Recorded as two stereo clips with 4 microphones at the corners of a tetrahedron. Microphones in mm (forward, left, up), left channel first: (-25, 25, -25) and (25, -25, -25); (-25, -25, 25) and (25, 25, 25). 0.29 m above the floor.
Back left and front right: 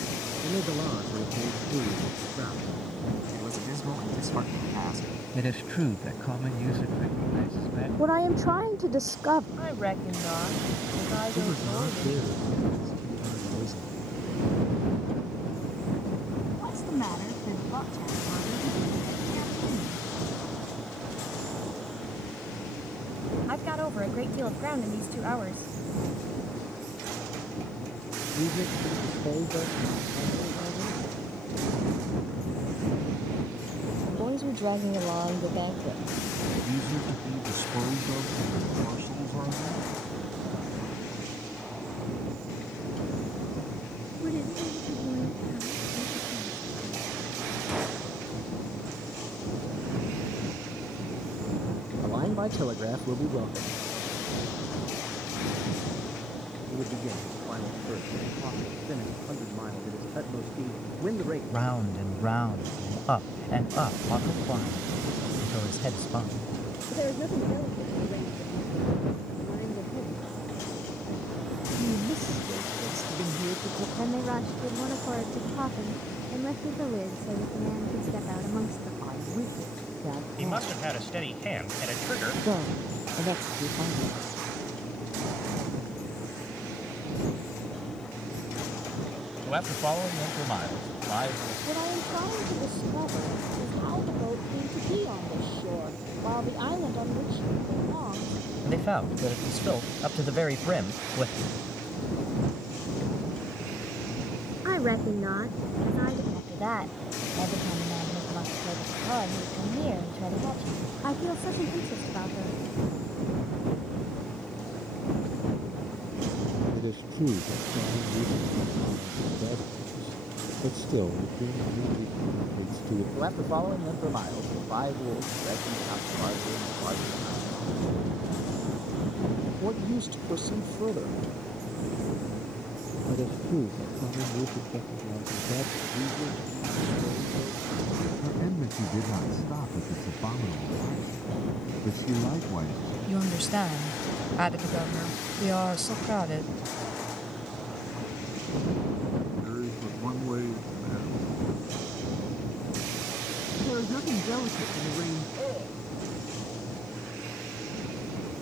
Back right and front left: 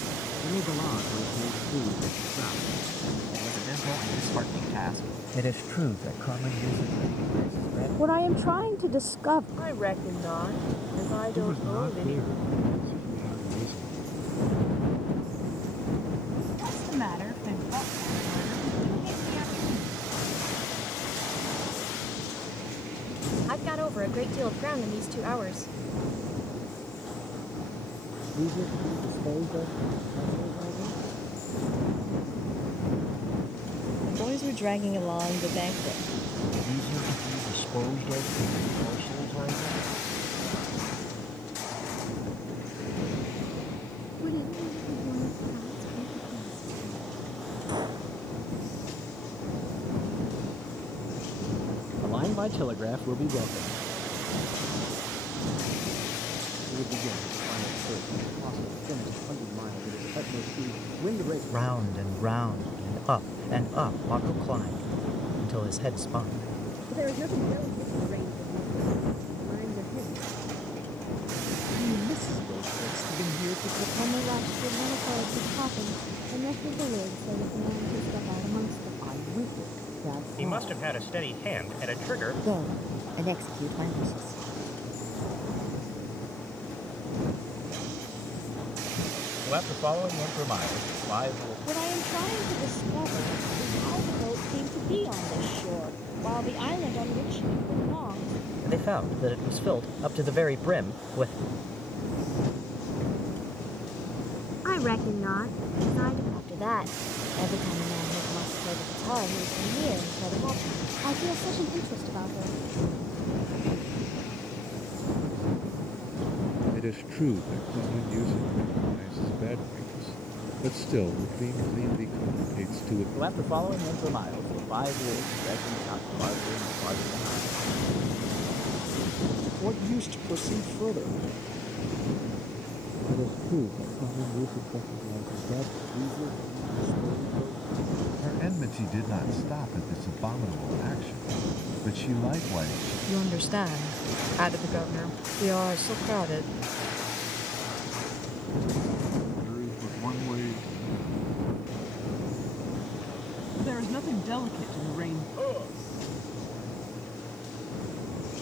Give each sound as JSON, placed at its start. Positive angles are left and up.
{"t": 0.4, "sound": "a man speaking", "azimuth_deg": -85}
{"t": 3.3, "sound": "a man speaking", "azimuth_deg": -20}
{"t": 5.3, "sound": "a man speaking", "azimuth_deg": -160}
{"t": 8.0, "sound": "a woman speaking", "azimuth_deg": -5}
{"t": 9.6, "sound": "a woman speaking", "azimuth_deg": -150}
{"t": 11.3, "sound": "a man speaking", "azimuth_deg": -20}
{"t": 16.6, "sound": "a woman speaking", "azimuth_deg": 100}
{"t": 23.5, "sound": "a woman speaking", "azimuth_deg": -30}
{"t": 28.4, "sound": "a man speaking", "azimuth_deg": 95}
{"t": 34.1, "sound": "a woman speaking", "azimuth_deg": -45}
{"t": 36.6, "sound": "a man speaking", "azimuth_deg": -80}
{"t": 44.2, "sound": "a woman speaking", "azimuth_deg": -160}
{"t": 47.7, "sound": "a gunshot", "azimuth_deg": 35}
{"t": 52.0, "sound": "a man speaking", "azimuth_deg": -25}
{"t": 56.7, "sound": "a man speaking", "azimuth_deg": 25}
{"t": 61.5, "sound": "a man speaking", "azimuth_deg": 105}
{"t": 66.9, "sound": "a woman speaking", "azimuth_deg": 90}
{"t": 71.8, "sound": "a man speaking", "azimuth_deg": 0}
{"t": 74.0, "sound": "a woman speaking", "azimuth_deg": 30}
{"t": 79.0, "sound": "a woman speaking", "azimuth_deg": 0}
{"t": 80.4, "sound": "a man speaking", "azimuth_deg": -155}
{"t": 82.5, "sound": "a woman speaking", "azimuth_deg": 0}
{"t": 89.5, "sound": "a man speaking", "azimuth_deg": 35}
{"t": 91.7, "sound": "a woman speaking", "azimuth_deg": -55}
{"t": 98.6, "sound": "a man speaking", "azimuth_deg": 25}
{"t": 104.7, "sound": "a woman speaking", "azimuth_deg": -80}
{"t": 106.3, "sound": "a woman speaking", "azimuth_deg": -45}
{"t": 111.0, "sound": "a woman speaking", "azimuth_deg": 75}
{"t": 116.7, "sound": "a man speaking", "azimuth_deg": -40}
{"t": 123.2, "sound": "a man speaking", "azimuth_deg": -10}
{"t": 129.6, "sound": "a woman speaking", "azimuth_deg": -40}
{"t": 133.1, "sound": "a man speaking", "azimuth_deg": 60}
{"t": 135.9, "sound": "a man speaking", "azimuth_deg": 45}
{"t": 138.2, "sound": "a man speaking", "azimuth_deg": 135}
{"t": 143.1, "sound": "a woman speaking", "azimuth_deg": 25}
{"t": 149.4, "sound": "a man speaking", "azimuth_deg": -95}
{"t": 153.6, "sound": "a woman speaking", "azimuth_deg": 160}
{"t": 155.4, "sound": "a man speaking", "azimuth_deg": -105}